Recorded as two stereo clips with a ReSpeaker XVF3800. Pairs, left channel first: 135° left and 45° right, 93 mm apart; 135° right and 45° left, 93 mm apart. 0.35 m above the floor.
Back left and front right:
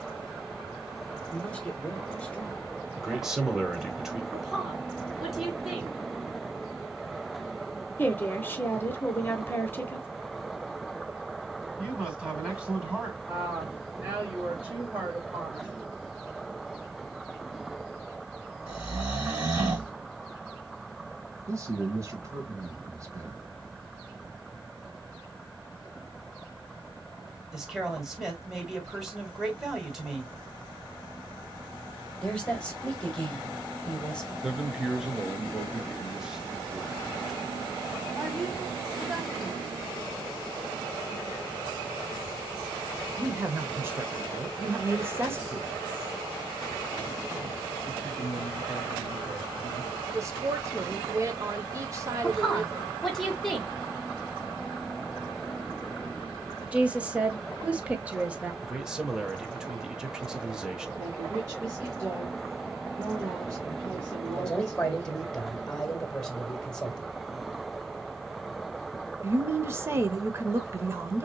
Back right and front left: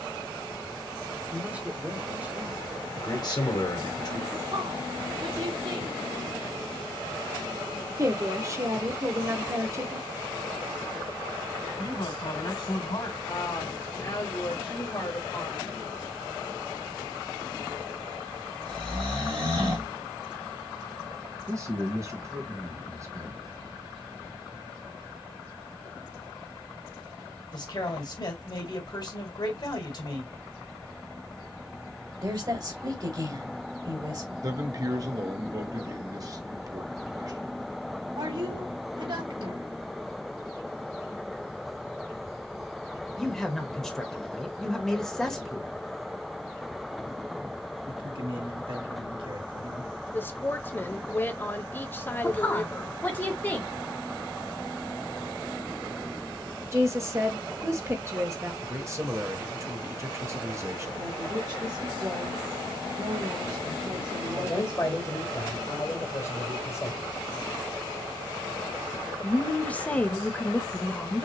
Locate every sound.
1.3 s a man speaking: 80° left, 1.3 m
3.0 s a man speaking: 130° right, 1.9 m
4.3 s a woman speaking: 40° left, 3.5 m
8.0 s a woman speaking: 75° left, 1.0 m
11.8 s a man speaking: 125° right, 2.5 m
13.3 s a woman speaking: 110° right, 1.7 m
18.7 s snoring: 30° left, 3 m
21.5 s a man speaking: straight ahead, 1.5 m
27.5 s a man speaking: 130° right, 2 m
32.2 s a woman speaking: 60° left, 2 m
34.4 s a man speaking: 35° left, 1.2 m
38.2 s a woman speaking: 45° left, 3 m
43.2 s a man speaking: 55° right, 1.2 m
47.9 s a man speaking: 40° left, 1.8 m
50.1 s a woman speaking: 80° right, 1.0 m
52.2 s a woman speaking: 155° right, 1.1 m
56.7 s a woman speaking: 20° left, 1.2 m
58.6 s a man speaking: 30° left, 1.1 m
61.0 s a woman speaking: 10° left, 2 m
64.2 s a man speaking: 150° right, 1.7 m
69.2 s a woman speaking: 75° right, 0.9 m